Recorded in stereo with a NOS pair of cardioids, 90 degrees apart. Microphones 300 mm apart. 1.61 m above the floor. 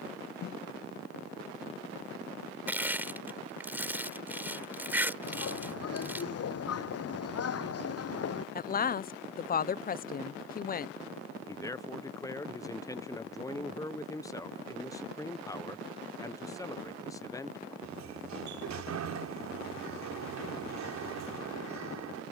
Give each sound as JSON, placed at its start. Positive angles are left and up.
{"t": 0.4, "sound": "a snare drum", "azimuth_deg": 65}
{"t": 2.7, "sound": "crushing", "azimuth_deg": -5}
{"t": 5.2, "sound": "a bird", "azimuth_deg": 55}
{"t": 8.6, "sound": "a woman speaking", "azimuth_deg": 30}
{"t": 11.5, "sound": "a man speaking", "azimuth_deg": 10}
{"t": 17.8, "sound": "a sliding door", "azimuth_deg": -65}